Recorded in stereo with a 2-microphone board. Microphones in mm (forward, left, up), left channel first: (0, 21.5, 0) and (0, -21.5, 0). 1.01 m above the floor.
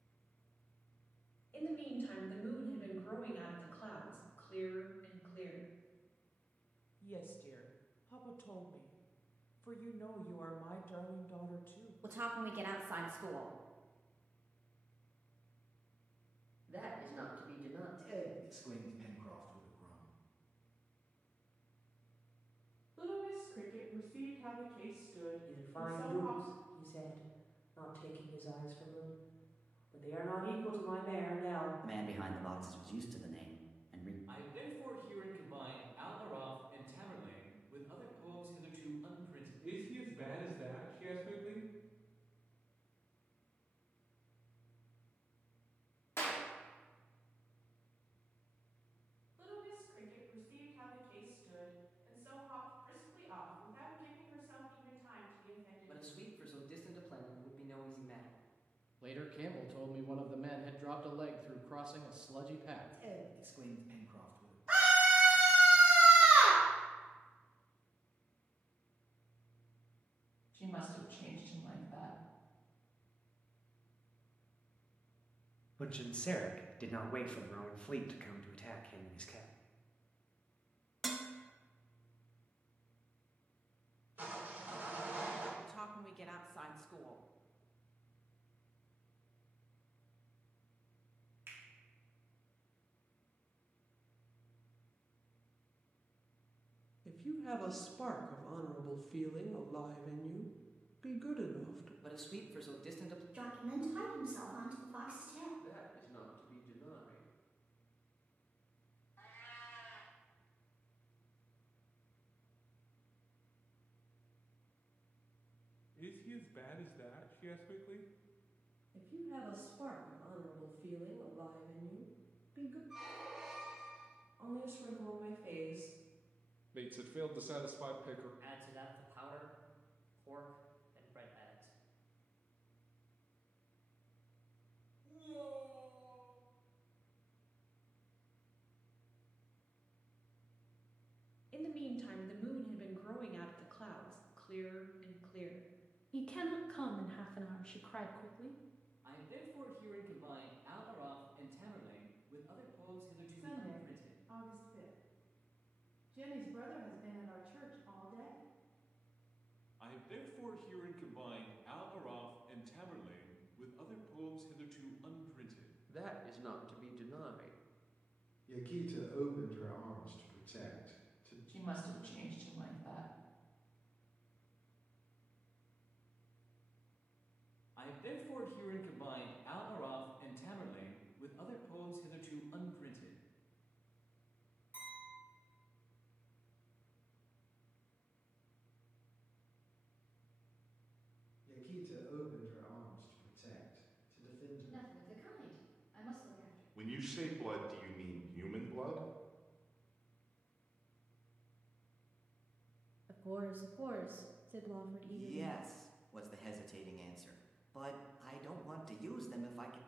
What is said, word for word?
In the meantime, the moon had been growing out of the clouds, clearer and clearer. Yes, dear. Papa told me. For you know you are my darling daughter, too. We'll talk when we get outside of school. That is not to be denied, exclaimed Pencroft with a groan. Little Miss Cricket received how the case stood. In fine boots, he said, not taking his eyes from them. But they are not equal to my mare, Nell. The man behind the boxes was used to the name, and re- I therefore herein combine Al-Araf and Tamerlane with other poems hitherto unprinted. Is he as bad as that? She asked quickly. Little Miss Cricket perceived how the case stood, and so hopped briskly off without giving herself even time to be offended. But a sweep for so distant a planet would be no easy matter. Later, Campbell told me one of the men had dropped a leg through crossing a sludgy path. Ed, exclaimed Pencroft with a... She must have changed him like that. But Genseric did not wait for the Roman fleet to come to attack him and his cat. We'll talk when we get outside school. If you have a spark of honorable feeling alive in you, be good enough to... But a sweep for so distant a... Jocular tied himself onto the fox's tail. That is not to be denied. Is he as bad as that? She asked quickly. If you have a spark of honorable feeling alive in you, be good. Only a sprinkle on my face. Bates had failed to satisfy Picker. Add to that the powder, pork, and bread bags. No. In the meantime, the moon had been growing out of the clouds, clearer and clearer. You cannot come in half an hour, she cried quickly. I am therefore herein combine Al-Araf and Tamerlane with other poems hitherto unprinted. August fifth. Jenny's brother has been at our church all day. I have therefore herein combined Al-Araf and Tamerlane with other poems hitherto unprinted. That is not to be denied. Yaquita opened her arms to protect. To she must have changed him like that. I have therefore herein combined Al-Araf and Tamerlane with other poems hitherto unprinted. Yaquita opened her arms to protect, to defend. Nothing of the kind. I must look after. When you say blood, do you mean human blood? Of course, of course, said Lawford eagerly. Yes, was the hesitating answer. But I don't want to use them if I can.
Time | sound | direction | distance
1.5 | a woman speaking | 60° left (ahead or behind) | 2 m
7.0 | a woman speaking | 55° left (ahead or behind) | 0.7 m
12.0 | a woman speaking | 60° right (ahead or behind) | 0.9 m
16.7 | a woman speaking | 45° right (ahead or behind) | 1.5 m
18.0 | a man speaking | centre (ahead or behind) | 1.0 m
23.0 | a woman speaking | 10° right (ahead or behind) | 1.1 m
25.5 | a woman speaking | 55° left (ahead or behind) | 1.4 m
31.8 | a man speaking | 5° left (ahead or behind) | 0.9 m
34.3 | a man speaking | 55° right (ahead or behind) | 1.4 m
39.6 | a man speaking | 30° right (ahead or behind) | 1.3 m
46.2 | a clap | 80° left | 1.3 m
49.4 | a woman speaking | 65° right (ahead or behind) | 3 m
55.9 | a man speaking | 30° left (ahead or behind) | 1.3 m
59.0 | a man speaking | 20° right (ahead or behind) | 0.6 m
62.9 | a man speaking | 50° right (ahead or behind) | 0.9 m
64.7 | a scream | 30° right (ahead or behind) | 1.3 m
70.5 | a woman speaking | 55° left (ahead or behind) | 3 m
75.8 | a man speaking | 30° left (ahead or behind) | 0.6 m
81.0 | dishes clattering | centre (ahead or behind) | 0.5 m
84.2 | sawing | 50° right (ahead or behind) | 2.5 m
85.6 | a woman speaking | 10° left (ahead or behind) | 0.7 m
91.5 | a finger snap | 65° right (ahead or behind) | 1.3 m
97.0 | a woman speaking | 5° left (ahead or behind) | 0.7 m
102.0 | a man speaking | 5° left (ahead or behind) | 0.9 m
103.3 | a woman speaking | 30° right (ahead or behind) | 1.8 m
105.6 | a woman speaking | 60° left (ahead or behind) | 1.5 m
109.2 | a cat meowing | 60° left (ahead or behind) | 0.9 m
116.0 | a man speaking | 50° left (ahead or behind) | 0.6 m
118.9 | a woman speaking | 60° right (ahead or behind) | 1.5 m
122.9 | a squeak | 10° right (ahead or behind) | 0.7 m
124.4 | a woman speaking | 70° right (ahead or behind) | 1.3 m
126.7 | a man speaking | 40° right (ahead or behind) | 0.6 m
128.4 | a man speaking | 60° right (ahead or behind) | 0.9 m
135.1 | a man speaking | 35° right (ahead or behind) | 2.5 m
141.5 | a woman speaking | 25° left (ahead or behind) | 0.7 m
146.1 | a woman speaking | 20° left (ahead or behind) | 0.8 m
149.0 | a man speaking | 70° right (ahead or behind) | 0.9 m
153.4 | a woman speaking | 45° right (ahead or behind) | 1.3 m
159.8 | a man speaking | 15° left (ahead or behind) | 0.8 m
165.9 | a woman speaking | 5° right (ahead or behind) | 0.6 m
168.5 | a man speaking | 40° left (ahead or behind) | 1.2 m
171.5 | a woman speaking | 40° left (ahead or behind) | 1.7 m
177.8 | a man speaking | 80° left | 0.8 m
184.7 | a clink | 55° left (ahead or behind) | 3 m
191.5 | a man speaking | 70° left (ahead or behind) | 3 m
194.7 | a woman speaking | 20° left (ahead or behind) | 1.8 m
196.8 | a man speaking | 5° right (ahead or behind) | 0.8 m
203.1 | a woman speaking | 50° right (ahead or behind) | 0.6 m
205.1 | a man speaking | 10° left (ahead or behind) | 0.6 m